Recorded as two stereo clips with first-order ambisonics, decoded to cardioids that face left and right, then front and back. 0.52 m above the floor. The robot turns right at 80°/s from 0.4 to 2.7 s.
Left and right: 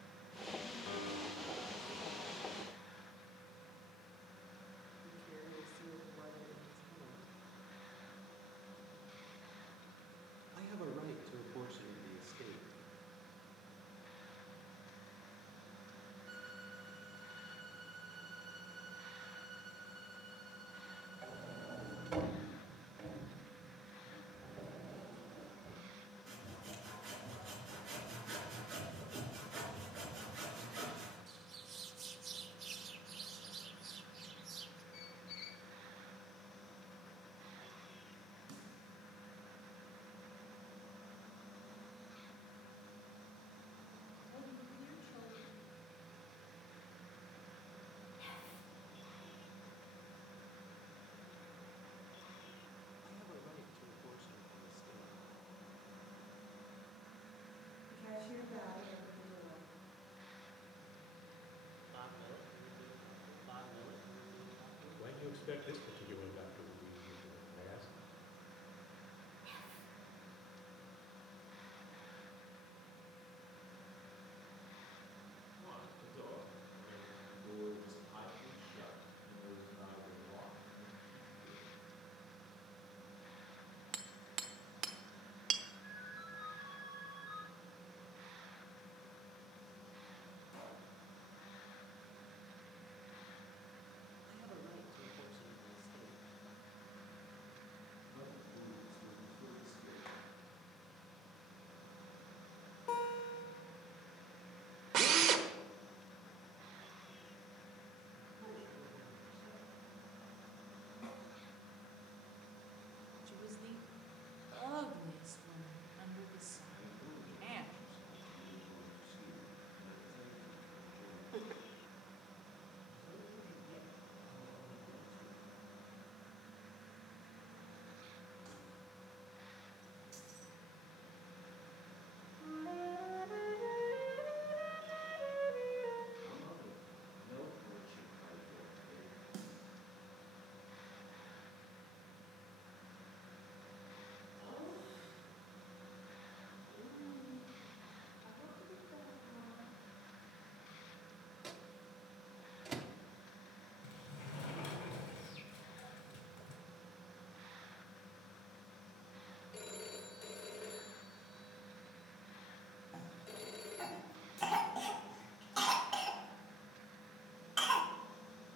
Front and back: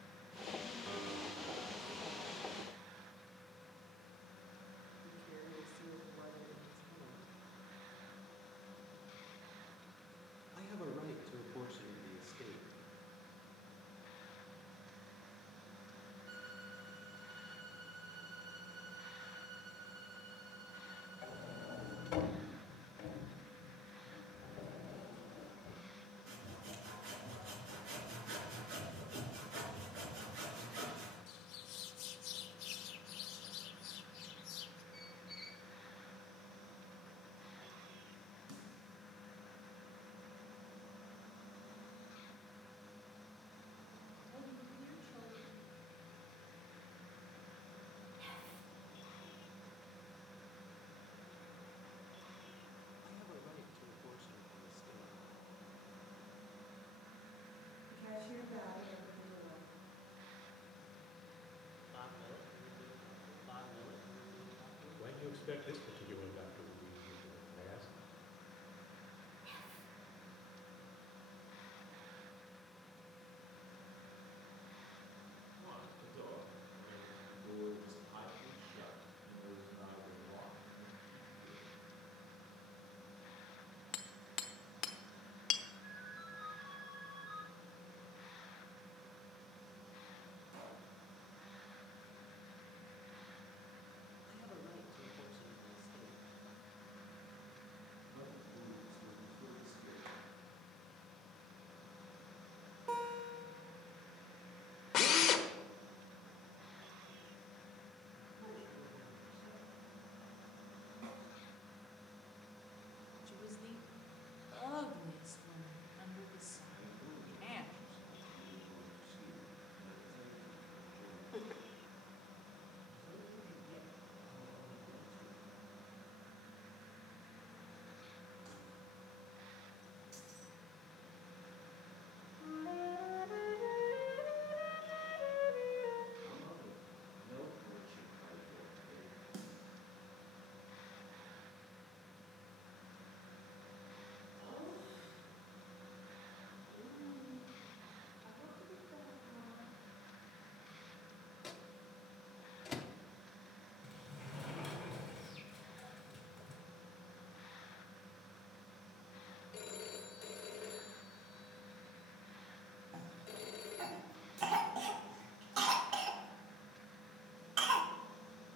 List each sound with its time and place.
0.9 s a piano: 105° left, 1.3 m; by 1.6 s 165° left, 1.3 m
5.0 s a woman speaking: 170° right, 1.4 m
10.5 s a man speaking: 100° right, 1.0 m
16.3 s a violin: 160° right, 3 m
21.2 s a sliding door: 30° right, 1.7 m
26.3 s sawing: 155° right, 4 m
31.3 s a bird: 25° right, 0.5 m
34.9 s a squeak: 80° left, 0.7 m
38.5 s a snare drum: 130° right, 3 m
44.3 s a woman speaking: 105° left, 2.5 m
48.2 s whispering: 130° left, 2.5 m
53.0 s a man speaking: 40° left, 1.1 m
57.9 s a woman speaking: 170° right, 5.5 m
61.9 s a man speaking: 70° right, 1.4 m
63.5 s a man speaking: 75° right, 1.1 m
65.0 s a man speaking: 65° left, 1.7 m
69.4 s whispering: 135° right, 3 m
75.6 s a man speaking: 165° left, 2 m
77.3 s a man speaking: 175° right, 4.5 m
83.9 s hammering: 40° right, 0.8 m
85.8 s a ringtone: 135° left, 6.5 m
90.5 s a pop: 160° left, 2.5 m
94.3 s a man speaking: 65° right, 1.2 m
98.1 s a man speaking: straight behind, 4.5 m
100.0 s a clap: 160° left, 2.5 m
102.9 s a guitar: 125° left, 2.5 m
104.9 s a drill: 50° right, 1.1 m
108.1 s a man speaking: 145° right, 4.5 m
111.0 s a snare drum: 170° left, 1.4 m
113.3 s a woman speaking: 80° right, 1.1 m
116.7 s a man speaking: 135° left, 3 m
121.3 s laughter: 80° right, 1.0 m
122.9 s a man speaking: 135° right, 3 m
128.4 s keys jangling: 135° right, 3 m
132.4 s a flute: 15° right, 1.1 m
136.2 s a man speaking: 125° left, 5.5 m
139.3 s a snare drum: 135° right, 1.3 m
144.4 s laughter: 160° left, 4 m
148.2 s a woman speaking: 150° left, 2 m
151.4 s a microwave: 50° right, 0.7 m
153.8 s a sliding door: 90° left, 3 m
159.5 s a phone ringing: 30° left, 1.1 m
162.9 s a cough: 175° right, 1.4 m